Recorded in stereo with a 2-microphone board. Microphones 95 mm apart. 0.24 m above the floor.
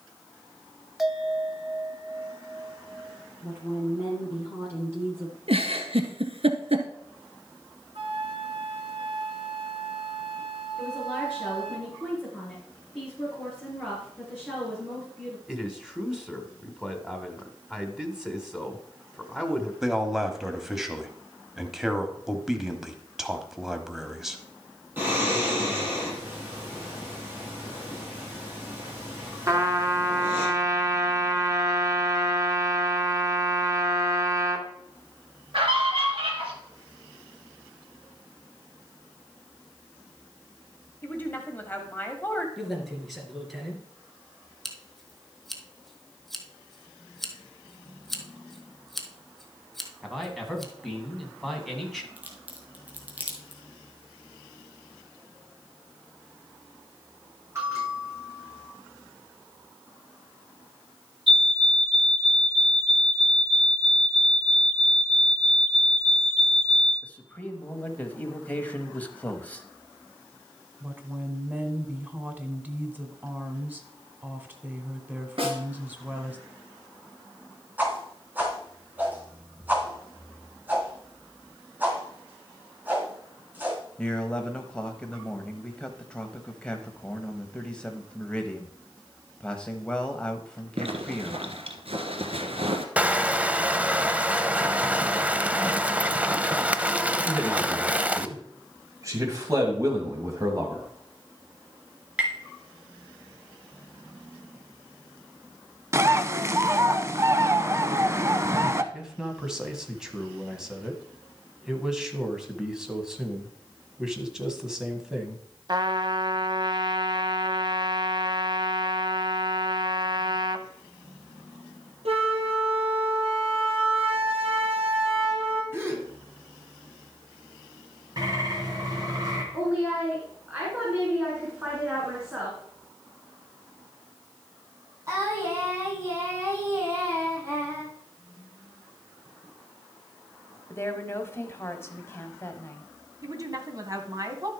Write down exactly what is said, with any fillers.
But when men be hot in deeds of... It was a large shell with many points upon it. These were coarse and rough, but the shell was most beautiful. It is true, sir, replied Avenant. I did say so, for I would have... They all laughed artificially, and Kara obediently talked libraries. You would do nothing without my lord. Give them to me, said the lieutenant. Have I ever been by any chance? The supreme moment of evocation was close. But when men be hot in deeds of arms, oft they hurt their friends as well as... Near eleven o'clock in the morning, we cut the Tropic of Capricorn on the thirty-seventh meridian, passing well out from Cape Creon. She had fled willingly with her lover. If not precisely true when I said it, it was sure to be so soon, which is just the same thing. Only I, I thought maybe I could find it out myself. Oh yeah, yeah, yeah. There were no faint hearts in the camp that night. You would do nothing without my help.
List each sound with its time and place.
1.0 s a bell: 5° right (ahead or behind), 0.8 m
3.4 s a woman speaking: 25° right (ahead or behind), 6 m
5.5 s a giggle: 75° right (ahead or behind), 1.1 m
8.0 s a flute: 75° right (ahead or behind), 1.5 m
10.8 s a woman speaking: 5° right (ahead or behind), 4 m
15.5 s a man speaking: 5° right (ahead or behind), 1.3 m
19.8 s a man speaking: 5° right (ahead or behind), 1.1 m
25.0 s snoring: 20° right (ahead or behind), 5.5 m
29.5 s a trumpet: 35° right (ahead or behind), 1.6 m
35.5 s a scream: 60° right (ahead or behind), 3.5 m
41.0 s a woman speaking: 20° left (ahead or behind), 1.5 m
42.6 s a man speaking: centre (ahead or behind), 3 m
44.6 s scissors: centre (ahead or behind), 1.3 m
50.0 s a man speaking: centre (ahead or behind), 2.5 m
52.2 s a crack: 15° right (ahead or behind), 2.5 m
57.5 s a bell: 30° right (ahead or behind), 6.5 m
61.3 s a fire alarm: 55° right (ahead or behind), 4.5 m
67.0 s a man speaking: 15° left (ahead or behind), 1.1 m
70.8 s a woman speaking: 20° right (ahead or behind), 1.6 m
75.4 s a snare drum: 65° right (ahead or behind), 3.5 m
77.8 s a whoosh: 20° right (ahead or behind), 3 m
84.0 s a man speaking: 10° left (ahead or behind), 1.0 m
90.8 s a zipper: 80° right, 1.2 m
93.0 s crushing: 15° right (ahead or behind), 0.5 m
97.3 s a man speaking: 35° right (ahead or behind), 1.9 m
102.2 s tapping: 15° right (ahead or behind), 2.5 m
105.9 s a bird: 30° right (ahead or behind), 0.6 m
108.9 s a man speaking: 5° right (ahead or behind), 1.6 m
115.7 s a trumpet: 45° right (ahead or behind), 0.6 m
122.0 s a flute: 85° right, 2 m
125.7 s a gasp: 25° right (ahead or behind), 1.7 m
128.2 s a bird: 40° right (ahead or behind), 3 m
129.5 s a woman speaking: 15° right (ahead or behind), 2.5 m
135.1 s singing: 30° right (ahead or behind), 7 m
140.7 s a woman speaking: 25° left (ahead or behind), 1.2 m
143.2 s a woman speaking: 40° right (ahead or behind), 1.7 m